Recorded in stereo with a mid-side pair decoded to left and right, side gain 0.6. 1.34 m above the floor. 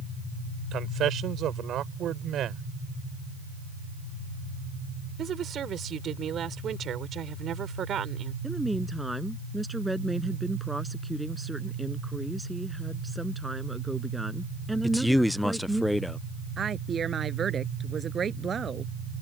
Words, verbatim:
Confessions of an Awkward Man. Because of a service you did me last winter, which I have never forgotten. In the meantime, Mister Redmayne had been prosecuting certain inquiries he had some time ago begun. And it's you he's most afraid of. I fear my verdict was a great blow.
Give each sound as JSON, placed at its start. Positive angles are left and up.
{"t": 0.7, "sound": "a man speaking", "azimuth_deg": -50}
{"t": 5.2, "sound": "a woman speaking", "azimuth_deg": -45}
{"t": 8.4, "sound": "a woman speaking", "azimuth_deg": -10}
{"t": 14.8, "sound": "a man speaking", "azimuth_deg": 0}
{"t": 16.6, "sound": "a woman speaking", "azimuth_deg": -35}